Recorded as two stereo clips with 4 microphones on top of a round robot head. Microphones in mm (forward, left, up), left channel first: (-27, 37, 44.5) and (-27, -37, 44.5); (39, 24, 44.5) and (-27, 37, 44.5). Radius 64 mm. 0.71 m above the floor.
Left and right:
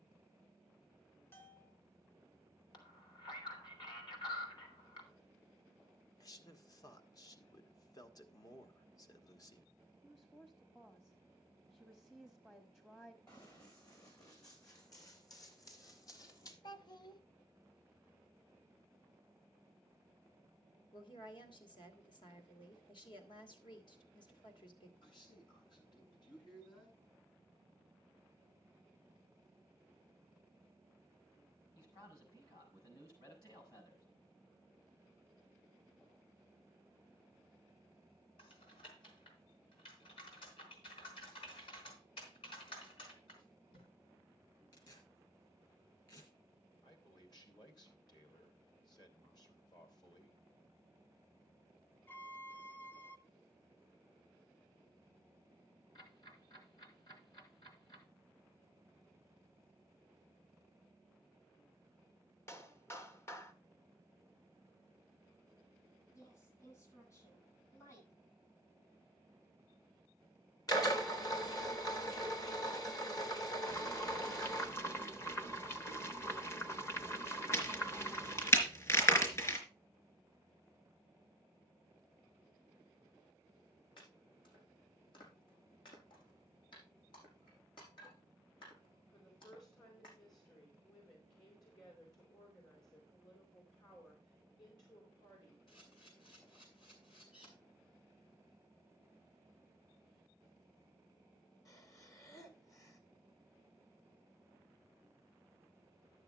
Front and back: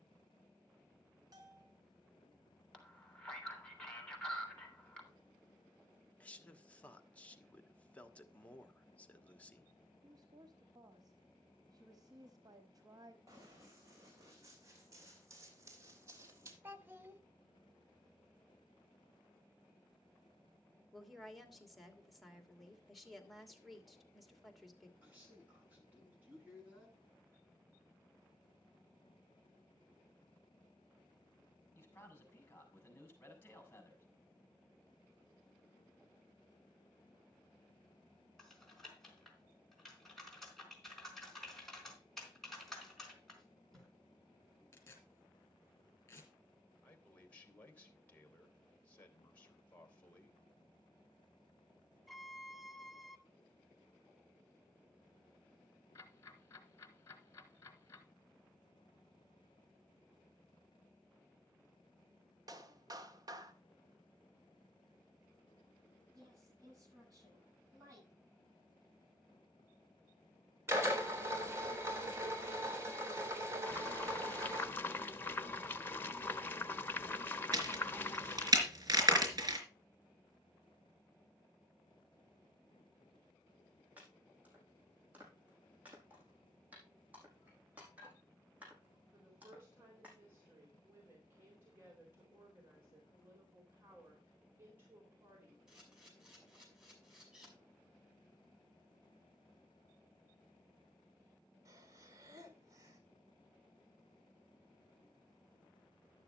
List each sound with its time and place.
1.3 s a bell: 145° left, 2.5 m
2.7 s a man speaking: 65° left, 3 m
6.2 s a man speaking: 55° left, 1.3 m
10.0 s a woman speaking: 160° left, 1.3 m
13.3 s running footsteps: 130° left, 4 m; by 16.5 s 125° left, 1.4 m
16.6 s a child speaking: 110° left, 1.4 m
20.9 s a woman speaking: 80° left, 2.5 m
25.0 s a man speaking: 105° left, 7 m
31.8 s a man speaking: 50° left, 5 m
38.4 s typing on a keyboard: 75° left, 4 m
44.7 s tearing paper: 45° left, 4.5 m
46.8 s a man speaking: 55° left, 2.5 m
52.1 s a violin: 75° left, 1.1 m
56.0 s ticking: 40° left, 1.5 m
62.5 s a clap: 145° left, 1.2 m
66.2 s a woman speaking: 135° left, 8.5 m
70.7 s a drill: 120° left, 3.5 m
73.7 s boiling: 40° left, 1.1 m
77.5 s a crack: 140° left, 4 m
84.0 s chopping: 100° left, 5.5 m
89.1 s a woman speaking: 115° left, 4 m
95.7 s a camera shutter: 90° left, 6 m
101.7 s breathing: 135° left, 2 m